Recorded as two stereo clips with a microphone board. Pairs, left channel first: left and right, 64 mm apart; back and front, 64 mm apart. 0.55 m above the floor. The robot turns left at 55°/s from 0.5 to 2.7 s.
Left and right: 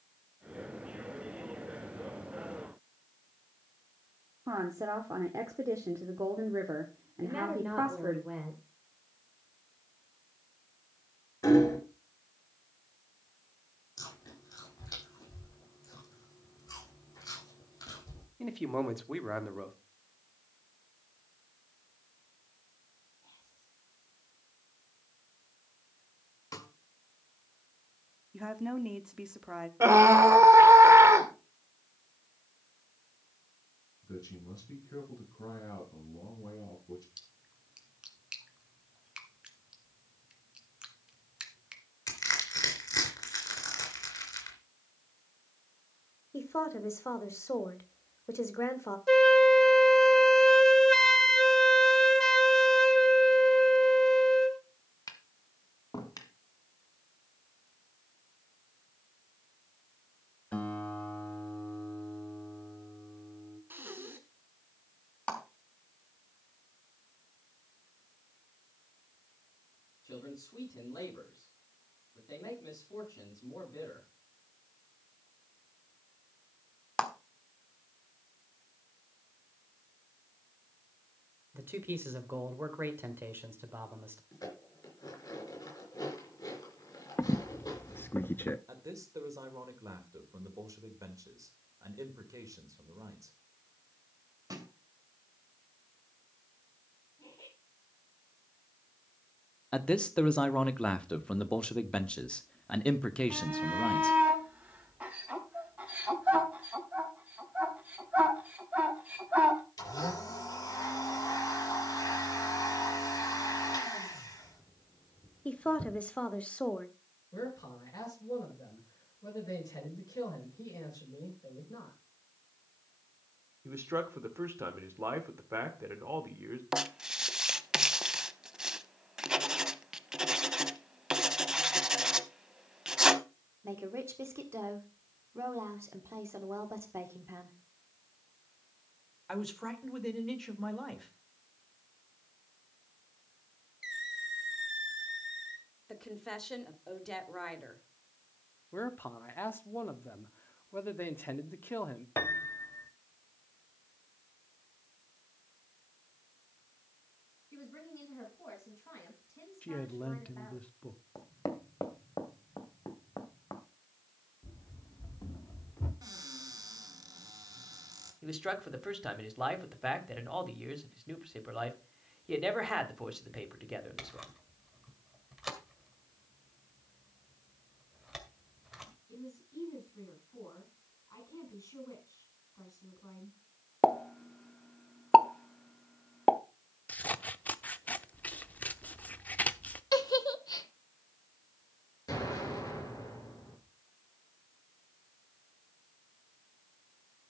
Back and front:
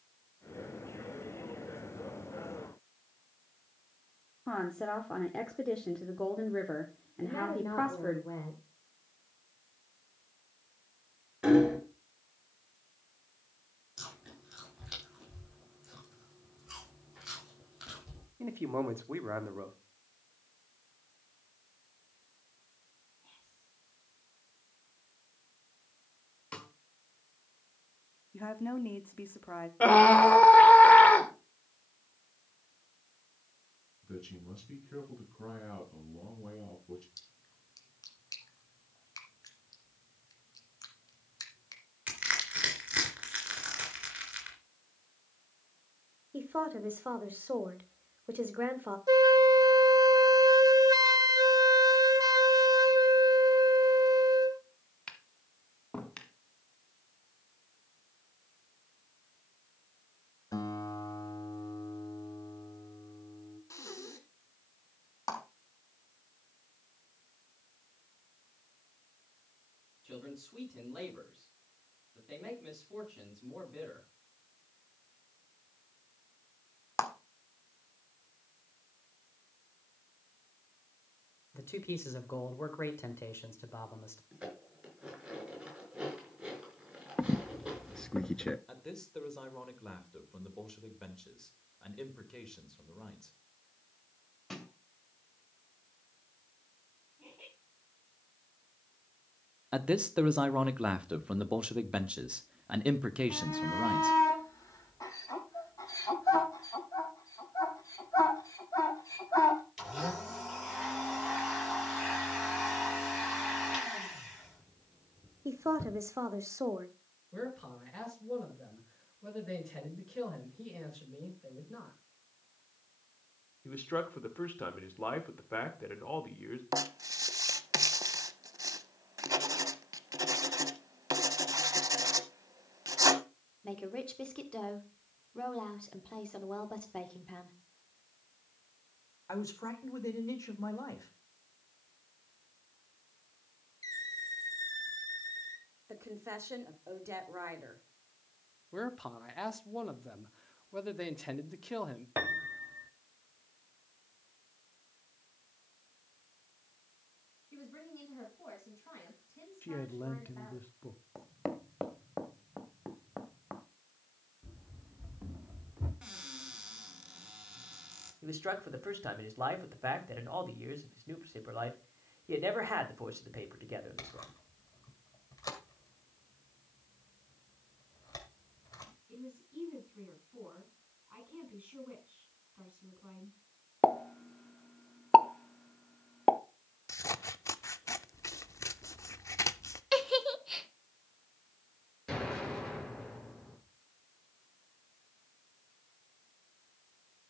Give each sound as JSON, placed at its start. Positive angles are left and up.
{"t": 4.5, "sound": "a woman speaking", "azimuth_deg": -105, "distance_m": 1.1}
{"t": 7.2, "sound": "a woman speaking", "azimuth_deg": -165, "distance_m": 1.5}
{"t": 11.4, "sound": "hammering", "azimuth_deg": 75, "distance_m": 2.5}
{"t": 14.0, "sound": "chewing", "azimuth_deg": 80, "distance_m": 6.5}
{"t": 18.4, "sound": "a man speaking", "azimuth_deg": -5, "distance_m": 1.2}
{"t": 23.2, "sound": "whispering", "azimuth_deg": 105, "distance_m": 7.0}
{"t": 26.5, "sound": "a snare drum", "azimuth_deg": 105, "distance_m": 1.3}
{"t": 28.3, "sound": "a woman speaking", "azimuth_deg": -160, "distance_m": 1.0}
{"t": 29.8, "sound": "a scream", "azimuth_deg": -120, "distance_m": 2.0}
{"t": 34.0, "sound": "a man speaking", "azimuth_deg": 100, "distance_m": 5.5}
{"t": 37.2, "sound": "a splash", "azimuth_deg": -165, "distance_m": 1.9}
{"t": 42.1, "sound": "crushing", "azimuth_deg": 65, "distance_m": 4.0}
{"t": 46.3, "sound": "a woman speaking", "azimuth_deg": 55, "distance_m": 1.5}
{"t": 49.1, "sound": "a flute", "azimuth_deg": 10, "distance_m": 0.7}
{"t": 55.1, "sound": "tapping", "azimuth_deg": 105, "distance_m": 1.5}
{"t": 60.5, "sound": "a guitar", "azimuth_deg": 160, "distance_m": 1.4}
{"t": 63.7, "sound": "breathing", "azimuth_deg": -145, "distance_m": 1.4}
{"t": 65.3, "sound": "a clap", "azimuth_deg": 165, "distance_m": 4.0}
{"t": 70.0, "sound": "a man speaking", "azimuth_deg": 85, "distance_m": 6.5}
{"t": 77.0, "sound": "a clap", "azimuth_deg": 165, "distance_m": 1.4}
{"t": 81.5, "sound": "a man speaking", "azimuth_deg": -140, "distance_m": 1.7}
{"t": 84.3, "sound": "dishes clattering", "azimuth_deg": 75, "distance_m": 5.0}
{"t": 87.2, "sound": "a squeak", "azimuth_deg": 105, "distance_m": 0.5}
{"t": 88.7, "sound": "a man speaking", "azimuth_deg": -100, "distance_m": 2.0}
{"t": 94.5, "sound": "a snare drum", "azimuth_deg": -95, "distance_m": 2.5}
{"t": 97.2, "sound": "laughter", "azimuth_deg": 75, "distance_m": 4.5}
{"t": 99.7, "sound": "a man speaking", "azimuth_deg": 40, "distance_m": 0.9}
{"t": 103.3, "sound": "a shout", "azimuth_deg": -160, "distance_m": 4.5}
{"t": 109.8, "sound": "a blender", "azimuth_deg": 80, "distance_m": 7.5}
{"t": 115.5, "sound": "a woman speaking", "azimuth_deg": 25, "distance_m": 1.2}
{"t": 117.3, "sound": "a man speaking", "azimuth_deg": 95, "distance_m": 9.0}
{"t": 123.7, "sound": "a man speaking", "azimuth_deg": -125, "distance_m": 1.9}
{"t": 126.7, "sound": "writing", "azimuth_deg": -10, "distance_m": 0.6}
{"t": 133.6, "sound": "a woman speaking", "azimuth_deg": -110, "distance_m": 1.7}
{"t": 139.3, "sound": "a man speaking", "azimuth_deg": 175, "distance_m": 2.5}
{"t": 143.8, "sound": "a squeak", "azimuth_deg": -170, "distance_m": 2.0}
{"t": 145.9, "sound": "a woman speaking", "azimuth_deg": 10, "distance_m": 1.6}
{"t": 148.7, "sound": "a man speaking", "azimuth_deg": 95, "distance_m": 0.9}
{"t": 152.2, "sound": "a piano", "azimuth_deg": 45, "distance_m": 0.7}
{"t": 157.5, "sound": "a woman speaking", "azimuth_deg": 135, "distance_m": 4.5}
{"t": 159.6, "sound": "a man speaking", "azimuth_deg": 150, "distance_m": 1.0}
{"t": 161.2, "sound": "knocking", "azimuth_deg": 90, "distance_m": 1.7}
{"t": 164.4, "sound": "running footsteps", "azimuth_deg": 85, "distance_m": 2.5}
{"t": 166.0, "sound": "a cupboard door", "azimuth_deg": -80, "distance_m": 2.0}
{"t": 168.2, "sound": "a man speaking", "azimuth_deg": -10, "distance_m": 1.6}
{"t": 174.0, "sound": "a camera shutter", "azimuth_deg": -175, "distance_m": 2.0}
{"t": 179.1, "sound": "a woman speaking", "azimuth_deg": 65, "distance_m": 6.0}
{"t": 183.8, "sound": "a pop", "azimuth_deg": 140, "distance_m": 0.6}
{"t": 186.9, "sound": "scissors", "azimuth_deg": 150, "distance_m": 0.5}
{"t": 189.9, "sound": "a giggle", "azimuth_deg": 85, "distance_m": 0.8}
{"t": 192.1, "sound": "an explosion", "azimuth_deg": 95, "distance_m": 7.0}